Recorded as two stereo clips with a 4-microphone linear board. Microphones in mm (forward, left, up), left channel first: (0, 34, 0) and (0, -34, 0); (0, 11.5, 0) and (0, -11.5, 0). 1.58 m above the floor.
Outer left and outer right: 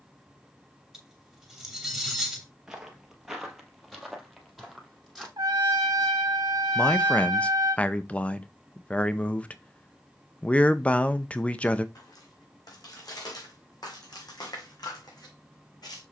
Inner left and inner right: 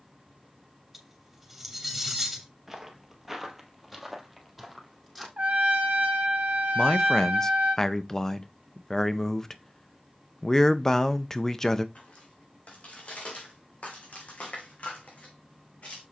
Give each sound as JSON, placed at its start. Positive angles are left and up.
{"t": 0.9, "sound": "cutlery clinking", "side_deg": -5, "distance_m": 3.0}
{"t": 2.7, "sound": "footsteps", "side_deg": -10, "distance_m": 2.0}
{"t": 5.4, "sound": "a trumpet", "side_deg": -70, "distance_m": 1.9}
{"t": 6.8, "sound": "a man speaking", "side_deg": 20, "distance_m": 0.8}
{"t": 11.9, "sound": "footsteps", "side_deg": 60, "distance_m": 4.0}